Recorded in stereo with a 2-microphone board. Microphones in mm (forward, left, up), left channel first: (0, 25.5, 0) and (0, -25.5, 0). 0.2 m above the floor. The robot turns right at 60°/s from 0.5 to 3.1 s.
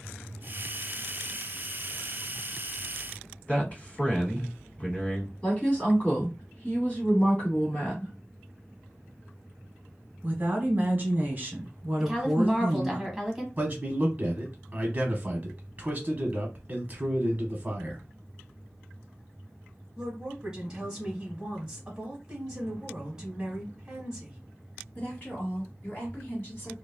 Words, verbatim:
That friend, wondering. Like his uncle, he was a remarkable man. Without imagination, what a poor thing. Caliph marveled at her elegant. Fledgeby looked at it, identified it, twisted it up, and threw it into the fire. Lord Warburton tells me he wants, of all things in the world, to marry Pansy. But after all, your apprehensions are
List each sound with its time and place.
3.5 s a man speaking: 30° left (ahead or behind), 1.2 m
5.4 s a woman speaking: 25° left (ahead or behind), 1.8 m
10.2 s a woman speaking: 35° right (ahead or behind), 1.2 m
12.0 s a woman speaking: 5° right (ahead or behind), 1.0 m
13.6 s a man speaking: 30° right (ahead or behind), 1.2 m
20.0 s a woman speaking: 15° right (ahead or behind), 1.0 m
24.9 s a woman speaking: 30° left (ahead or behind), 1.5 m